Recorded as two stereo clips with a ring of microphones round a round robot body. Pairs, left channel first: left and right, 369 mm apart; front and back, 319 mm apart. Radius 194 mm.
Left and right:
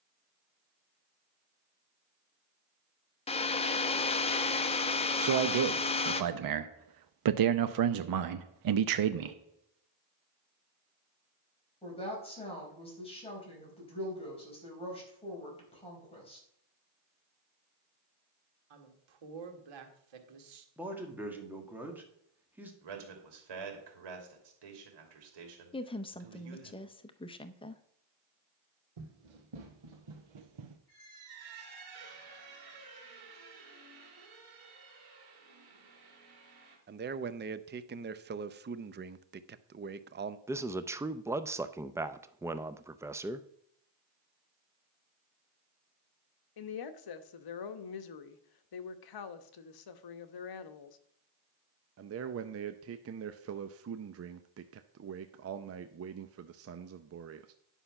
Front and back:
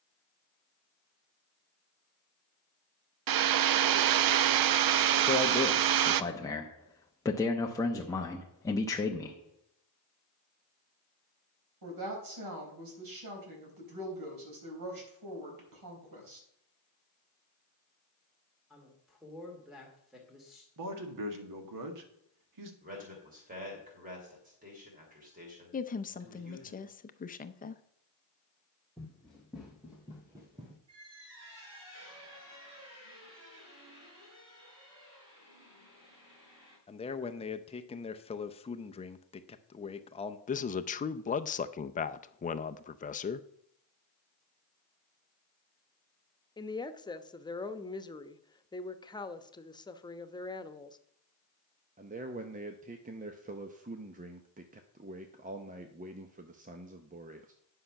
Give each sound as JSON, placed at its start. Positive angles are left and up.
{"t": 3.3, "sound": "a hair dryer", "azimuth_deg": 165, "distance_m": 0.5}
{"t": 5.2, "sound": "a man speaking", "azimuth_deg": -80, "distance_m": 0.6}
{"t": 11.8, "sound": "a woman speaking", "azimuth_deg": 165, "distance_m": 4.0}
{"t": 18.7, "sound": "a woman speaking", "azimuth_deg": -90, "distance_m": 1.9}
{"t": 20.8, "sound": "a man speaking", "azimuth_deg": -175, "distance_m": 1.8}
{"t": 22.8, "sound": "a man speaking", "azimuth_deg": -110, "distance_m": 2.5}
{"t": 25.7, "sound": "a woman speaking", "azimuth_deg": 30, "distance_m": 0.7}
{"t": 29.0, "sound": "running footsteps", "azimuth_deg": -85, "distance_m": 2.0}
{"t": 30.9, "sound": "a squeak", "azimuth_deg": -120, "distance_m": 4.0}
{"t": 36.9, "sound": "a man speaking", "azimuth_deg": -55, "distance_m": 0.6}
{"t": 40.5, "sound": "a man speaking", "azimuth_deg": -15, "distance_m": 0.5}
{"t": 46.6, "sound": "a woman speaking", "azimuth_deg": 75, "distance_m": 1.0}
{"t": 52.0, "sound": "a man speaking", "azimuth_deg": -125, "distance_m": 0.6}